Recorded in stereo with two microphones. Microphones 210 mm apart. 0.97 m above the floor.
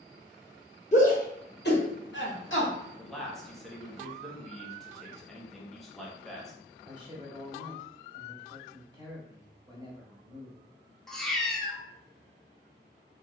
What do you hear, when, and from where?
0.9 s a shout: 35° left (ahead or behind), 1.3 m; by 2.7 s 65° left (ahead or behind), 1.5 m
3.0 s a man speaking: centre (ahead or behind), 0.9 m
6.8 s a man speaking: 20° right (ahead or behind), 1.6 m
11.1 s a cat meowing: 5° left (ahead or behind), 0.7 m